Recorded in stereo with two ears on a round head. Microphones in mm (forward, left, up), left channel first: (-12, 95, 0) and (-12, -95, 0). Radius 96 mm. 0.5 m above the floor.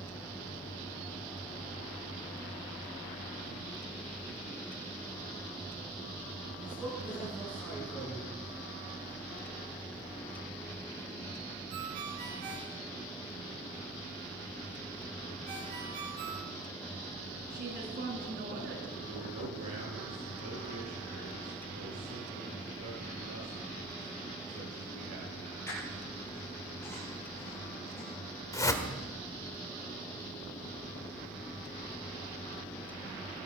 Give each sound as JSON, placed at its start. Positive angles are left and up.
{"t": 6.6, "sound": "a man speaking", "side_deg": -10, "distance_m": 6.5}
{"t": 11.7, "sound": "a ringtone", "side_deg": -50, "distance_m": 5.5}
{"t": 17.5, "sound": "a woman speaking", "side_deg": -45, "distance_m": 5.0}
{"t": 19.1, "sound": "a man speaking", "side_deg": -75, "distance_m": 8.0}
{"t": 25.7, "sound": "a squeak", "side_deg": 10, "distance_m": 7.0}
{"t": 28.5, "sound": "a whoosh", "side_deg": 15, "distance_m": 1.4}